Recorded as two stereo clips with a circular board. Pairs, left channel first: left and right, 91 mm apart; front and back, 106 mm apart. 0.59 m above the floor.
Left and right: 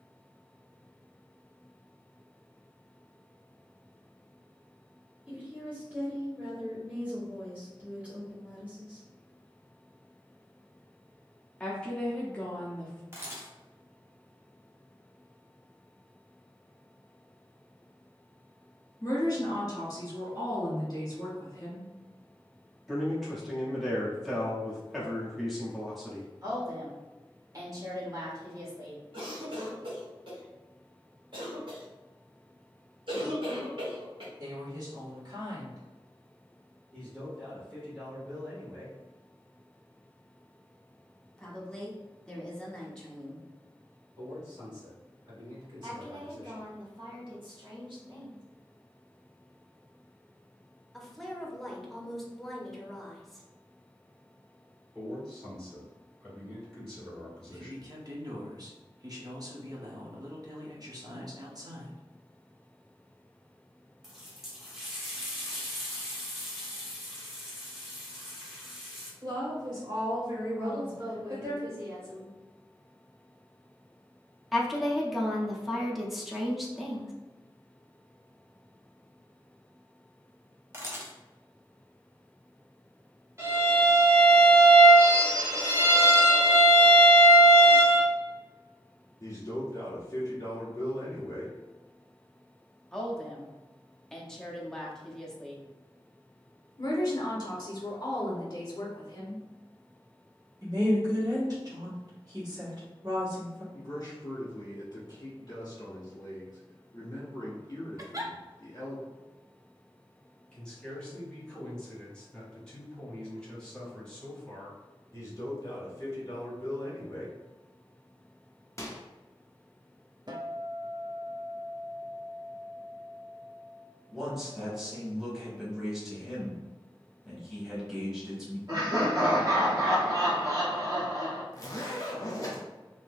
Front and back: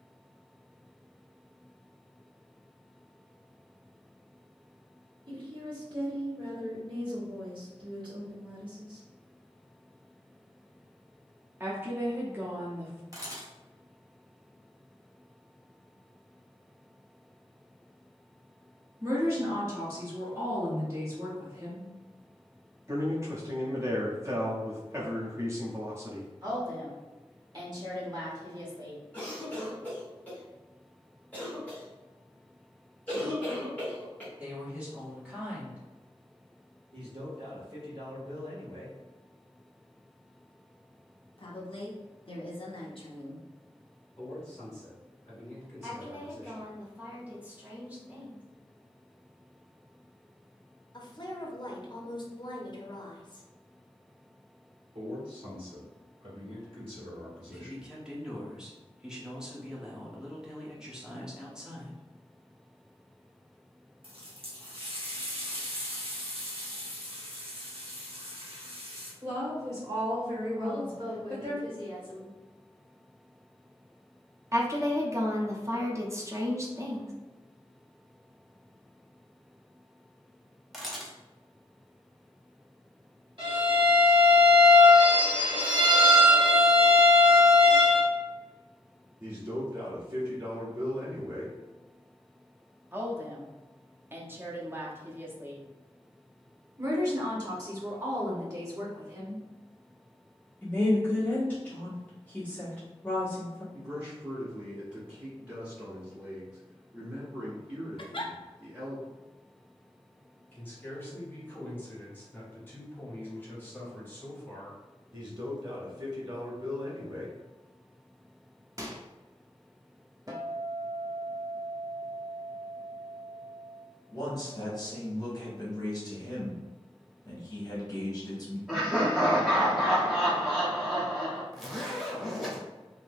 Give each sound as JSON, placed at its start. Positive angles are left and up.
{"t": 5.3, "sound": "a woman speaking", "azimuth_deg": -160, "distance_m": 1.9}
{"t": 11.6, "sound": "a woman speaking", "azimuth_deg": 145, "distance_m": 0.6}
{"t": 13.1, "sound": "a camera shutter", "azimuth_deg": -140, "distance_m": 0.9}
{"t": 19.0, "sound": "a woman speaking", "azimuth_deg": 130, "distance_m": 1.7}
{"t": 22.9, "sound": "a man speaking", "azimuth_deg": 175, "distance_m": 0.6}
{"t": 26.4, "sound": "a woman speaking", "azimuth_deg": -135, "distance_m": 1.4}
{"t": 29.1, "sound": "a cough", "azimuth_deg": -75, "distance_m": 1.5}
{"t": 34.4, "sound": "a woman speaking", "azimuth_deg": -110, "distance_m": 1.6}
{"t": 36.9, "sound": "a man speaking", "azimuth_deg": -170, "distance_m": 1.3}
{"t": 41.4, "sound": "a woman speaking", "azimuth_deg": 10, "distance_m": 1.0}
{"t": 44.2, "sound": "a man speaking", "azimuth_deg": -75, "distance_m": 2.0}
{"t": 45.8, "sound": "a woman speaking", "azimuth_deg": -105, "distance_m": 1.3}
{"t": 50.9, "sound": "a woman speaking", "azimuth_deg": 5, "distance_m": 0.7}
{"t": 54.9, "sound": "a man speaking", "azimuth_deg": -175, "distance_m": 1.6}
{"t": 57.5, "sound": "a man speaking", "azimuth_deg": -100, "distance_m": 0.9}
{"t": 64.0, "sound": "a running tap", "azimuth_deg": -175, "distance_m": 1.0}
{"t": 69.2, "sound": "a woman speaking", "azimuth_deg": -130, "distance_m": 1.7}
{"t": 70.5, "sound": "a woman speaking", "azimuth_deg": -145, "distance_m": 2.0}
{"t": 74.5, "sound": "a woman speaking", "azimuth_deg": 180, "distance_m": 0.7}
{"t": 80.7, "sound": "a camera shutter", "azimuth_deg": -90, "distance_m": 0.8}
{"t": 83.4, "sound": "a violin", "azimuth_deg": -145, "distance_m": 1.2}
{"t": 89.2, "sound": "a man speaking", "azimuth_deg": 120, "distance_m": 1.6}
{"t": 92.9, "sound": "a woman speaking", "azimuth_deg": 160, "distance_m": 0.6}
{"t": 96.8, "sound": "a woman speaking", "azimuth_deg": 130, "distance_m": 1.5}
{"t": 100.6, "sound": "a woman speaking", "azimuth_deg": -70, "distance_m": 1.5}
{"t": 103.7, "sound": "a man speaking", "azimuth_deg": 120, "distance_m": 1.5}
{"t": 108.0, "sound": "a giggle", "azimuth_deg": -35, "distance_m": 0.5}
{"t": 110.5, "sound": "a man speaking", "azimuth_deg": 30, "distance_m": 1.3}
{"t": 115.1, "sound": "a man speaking", "azimuth_deg": 140, "distance_m": 1.4}
{"t": 118.8, "sound": "a microwave", "azimuth_deg": 135, "distance_m": 0.5}
{"t": 120.3, "sound": "a guitar", "azimuth_deg": -125, "distance_m": 0.6}
{"t": 124.1, "sound": "a man speaking", "azimuth_deg": -5, "distance_m": 1.4}
{"t": 128.7, "sound": "laughter", "azimuth_deg": -100, "distance_m": 0.8}
{"t": 131.5, "sound": "a zipper", "azimuth_deg": 95, "distance_m": 0.8}